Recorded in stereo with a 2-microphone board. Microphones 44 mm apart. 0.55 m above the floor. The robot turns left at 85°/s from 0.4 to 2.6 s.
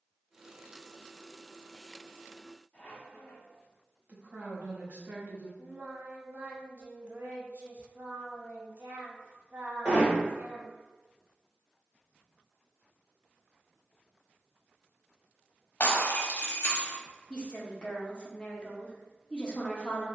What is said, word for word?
The crowd unexpectedly. My London Bridge is falling down, falling down. You silly girls, Marigold. You just want our father.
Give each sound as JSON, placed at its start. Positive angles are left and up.
{"t": 2.7, "sound": "a squeak", "side_deg": 45, "distance_m": 0.7}
{"t": 4.1, "sound": "a woman speaking", "side_deg": -40, "distance_m": 0.9}
{"t": 5.6, "sound": "singing", "side_deg": -50, "distance_m": 0.7}
{"t": 9.8, "sound": "hammering", "side_deg": -35, "distance_m": 1.5}
{"t": 15.8, "sound": "breaking glass", "side_deg": 55, "distance_m": 0.8}
{"t": 17.3, "sound": "a woman speaking", "side_deg": 25, "distance_m": 0.7}